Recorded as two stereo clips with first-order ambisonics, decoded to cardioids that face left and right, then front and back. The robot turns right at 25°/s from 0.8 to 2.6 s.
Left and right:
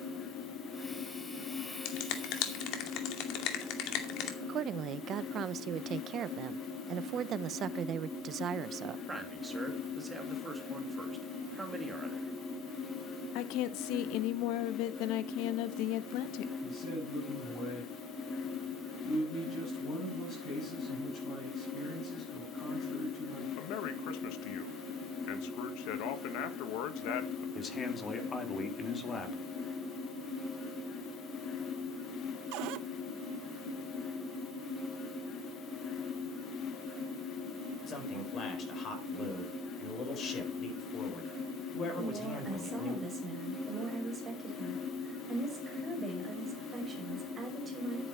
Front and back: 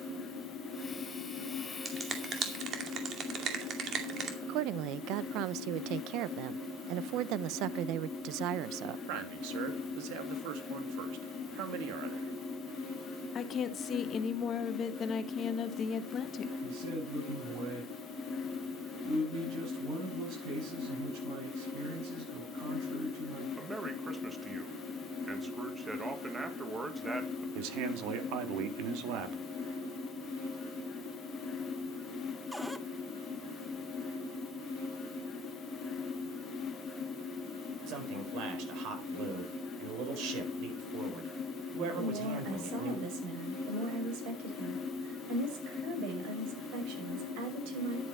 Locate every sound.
1.9 s a finger snap: 110° left, 2.5 m; by 4.3 s 125° left, 2.5 m
4.4 s a woman speaking: 145° right, 0.6 m
9.1 s a man speaking: 170° right, 2.5 m
13.3 s a woman speaking: 60° left, 1.2 m
16.6 s a man speaking: 145° left, 7.5 m
23.6 s a man speaking: 105° left, 1.7 m
27.6 s a man speaking: 160° left, 2 m
32.5 s a cupboard door: 90° right, 0.7 m
37.9 s a man speaking: 150° left, 4.5 m
42.0 s a woman speaking: 165° right, 5.5 m